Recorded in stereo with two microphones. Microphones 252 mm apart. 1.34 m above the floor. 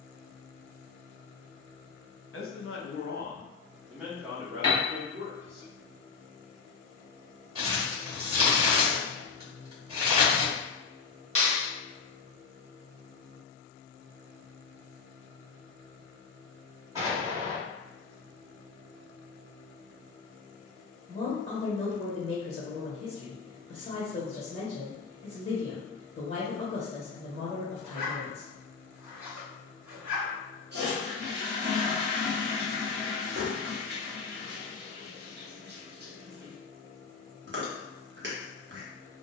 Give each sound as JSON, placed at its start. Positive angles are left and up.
{"t": 2.3, "sound": "a man speaking", "side_deg": 60, "distance_m": 0.7}
{"t": 4.6, "sound": "a piano", "side_deg": 20, "distance_m": 1.5}
{"t": 7.5, "sound": "crumpling", "side_deg": -25, "distance_m": 1.5}
{"t": 11.3, "sound": "a clap", "side_deg": 25, "distance_m": 1.0}
{"t": 16.9, "sound": "an explosion", "side_deg": -15, "distance_m": 1.5}
{"t": 21.1, "sound": "a woman speaking", "side_deg": 30, "distance_m": 1.0}
{"t": 27.8, "sound": "a zipper", "side_deg": -10, "distance_m": 1.7}
{"t": 30.7, "sound": "a toilet flushing", "side_deg": -40, "distance_m": 0.9}
{"t": 37.5, "sound": "chewing", "side_deg": -45, "distance_m": 0.7}